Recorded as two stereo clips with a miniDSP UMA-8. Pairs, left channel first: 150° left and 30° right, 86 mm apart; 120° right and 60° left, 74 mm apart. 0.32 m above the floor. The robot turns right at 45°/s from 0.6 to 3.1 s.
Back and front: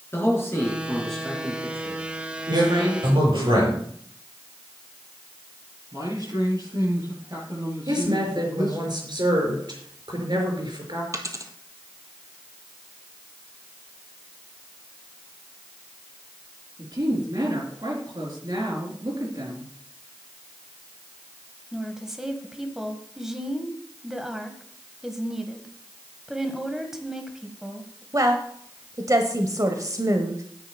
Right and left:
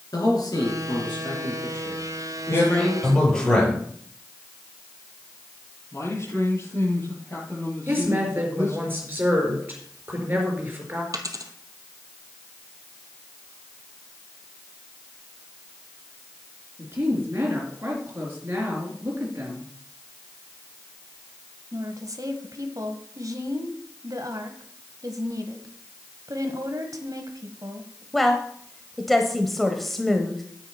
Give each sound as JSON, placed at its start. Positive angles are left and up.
{"t": 0.1, "sound": "a man speaking", "azimuth_deg": -150, "distance_m": 5.5}
{"t": 2.5, "sound": "a man speaking", "azimuth_deg": -65, "distance_m": 7.0}
{"t": 5.9, "sound": "a man speaking", "azimuth_deg": -70, "distance_m": 8.5}
{"t": 7.9, "sound": "a woman speaking", "azimuth_deg": 0, "distance_m": 4.5}
{"t": 11.1, "sound": "a dropped coin", "azimuth_deg": 20, "distance_m": 1.2}
{"t": 16.8, "sound": "a woman speaking", "azimuth_deg": 0, "distance_m": 3.5}
{"t": 21.7, "sound": "a woman speaking", "azimuth_deg": 55, "distance_m": 1.6}
{"t": 28.1, "sound": "a woman speaking", "azimuth_deg": -30, "distance_m": 1.1}